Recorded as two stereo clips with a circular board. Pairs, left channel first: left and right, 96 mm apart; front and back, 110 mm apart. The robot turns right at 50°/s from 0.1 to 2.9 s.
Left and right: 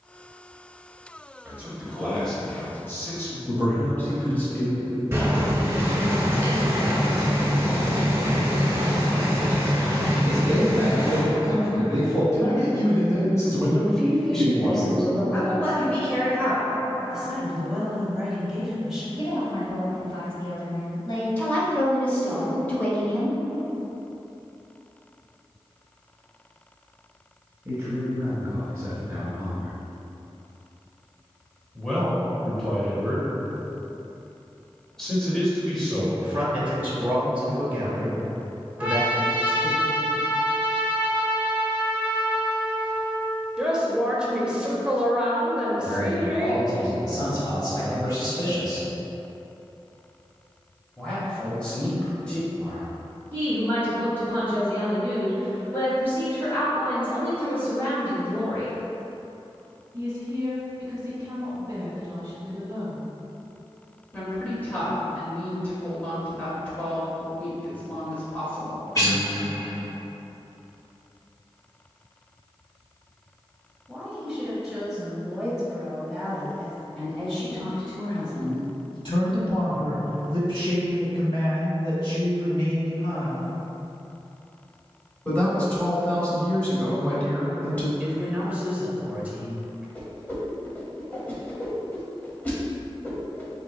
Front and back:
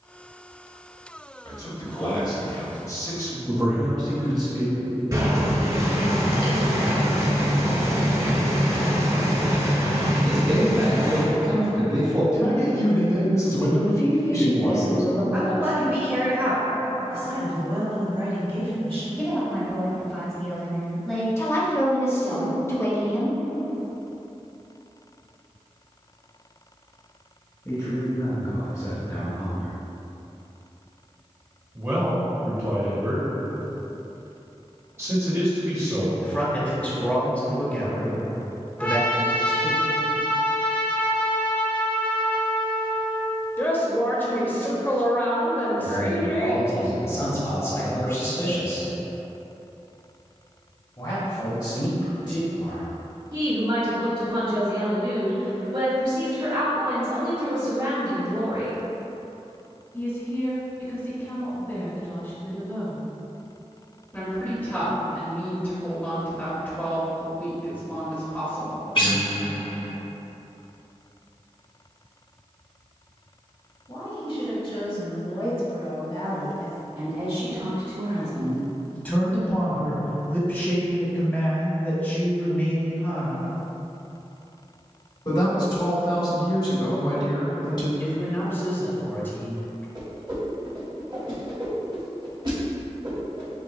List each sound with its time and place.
1.4 s a man speaking: 35° right, 1.5 m; by 3.4 s 40° left, 1.5 m
3.5 s a man speaking: 150° left, 1.1 m
5.1 s boiling: 145° right, 2.0 m
10.2 s a man speaking: 130° left, 1.9 m
12.3 s a man speaking: 50° left, 1.4 m
13.9 s a woman speaking: 10° left, 1.0 m
15.3 s a woman speaking: 135° left, 0.9 m
17.1 s a woman speaking: 175° right, 1.4 m
19.2 s a woman speaking: 90° left, 1.8 m
21.4 s a woman speaking: 35° left, 1.1 m
27.6 s a man speaking: 35° right, 1.4 m
31.8 s a man speaking: 170° left, 1.0 m
36.2 s a man speaking: 55° right, 0.9 m
38.8 s a trumpet: 45° right, 1.0 m
43.6 s a woman speaking: 30° right, 0.8 m
45.8 s a man speaking: 60° left, 1.5 m
51.0 s a man speaking: 20° left, 1.1 m
53.3 s a woman speaking: 150° left, 1.7 m
59.9 s a woman speaking: 50° right, 1.2 m
64.1 s a woman speaking: 50° left, 1.3 m
69.0 s a guitar: 40° left, 1.9 m
73.9 s a woman speaking: 10° right, 1.8 m
77.0 s a woman speaking: 170° left, 1.7 m
78.9 s a man speaking: 75° left, 1.6 m
85.2 s a woman speaking: 25° left, 1.9 m
88.0 s a man speaking: 35° right, 0.8 m
90.0 s a whoosh: 155° left, 1.1 m